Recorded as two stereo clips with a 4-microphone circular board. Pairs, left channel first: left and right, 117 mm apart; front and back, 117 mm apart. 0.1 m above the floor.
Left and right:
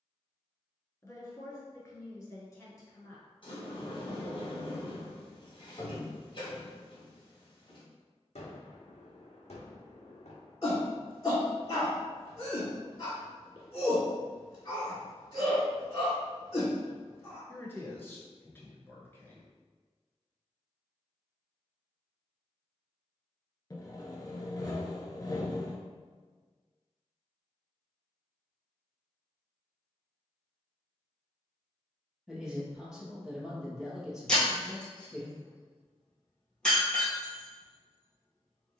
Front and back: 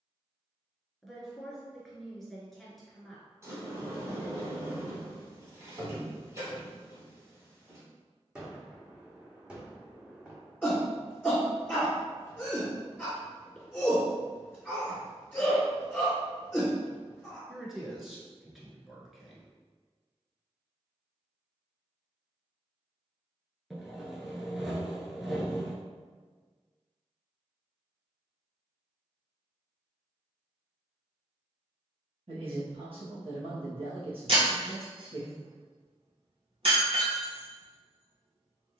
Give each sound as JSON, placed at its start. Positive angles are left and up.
{"t": 1.0, "sound": "a woman speaking", "azimuth_deg": 85, "distance_m": 1.2}
{"t": 3.4, "sound": "a sliding door", "azimuth_deg": 120, "distance_m": 1.6}
{"t": 8.3, "sound": "a gunshot", "azimuth_deg": 100, "distance_m": 1.2}
{"t": 10.6, "sound": "a shout", "azimuth_deg": 70, "distance_m": 1.9}
{"t": 17.5, "sound": "a man speaking", "azimuth_deg": 100, "distance_m": 1.1}
{"t": 23.7, "sound": "sawing", "azimuth_deg": 95, "distance_m": 0.7}
{"t": 32.3, "sound": "a man speaking", "azimuth_deg": -175, "distance_m": 1.9}
{"t": 34.3, "sound": "breaking glass", "azimuth_deg": 170, "distance_m": 1.6}